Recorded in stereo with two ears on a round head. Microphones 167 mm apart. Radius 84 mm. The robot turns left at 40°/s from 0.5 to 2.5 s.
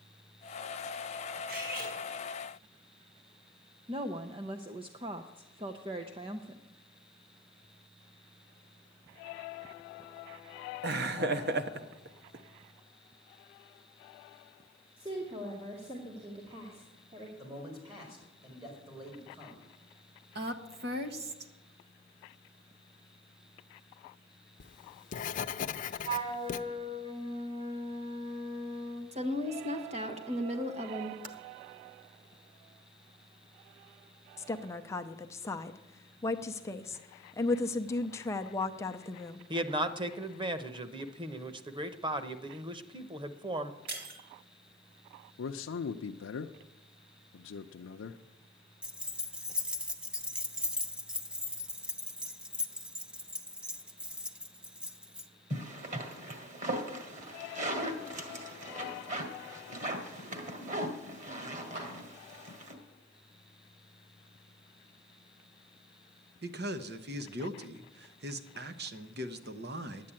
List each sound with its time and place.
1.5 s cutlery clinking: 45° right (ahead or behind), 7 m; by 1.9 s 65° right (ahead or behind), 7 m
3.9 s a woman speaking: 30° right (ahead or behind), 0.6 m
10.8 s laughter: 60° right (ahead or behind), 0.9 m
15.0 s a woman speaking: 30° right (ahead or behind), 2.5 m
17.4 s a man speaking: 30° right (ahead or behind), 4.5 m
20.4 s a woman speaking: 55° right (ahead or behind), 1.3 m
24.6 s writing: 45° left (ahead or behind), 0.5 m
26.1 s a flute: 30° right (ahead or behind), 2 m
29.1 s a woman speaking: 35° right (ahead or behind), 1.5 m
31.2 s typing on a keyboard: 45° right (ahead or behind), 1.1 m
34.4 s a woman speaking: 15° left (ahead or behind), 0.6 m
39.5 s a man speaking: 25° right (ahead or behind), 0.8 m
43.9 s breaking glass: 60° right (ahead or behind), 3.5 m
45.4 s a man speaking: 75° left (ahead or behind), 0.5 m
48.8 s keys jangling: 5° right (ahead or behind), 0.6 m
55.5 s a zipper: 45° right (ahead or behind), 1.7 m
61.8 s a clap: 65° right (ahead or behind), 5 m
66.4 s a man speaking: 55° right (ahead or behind), 1.0 m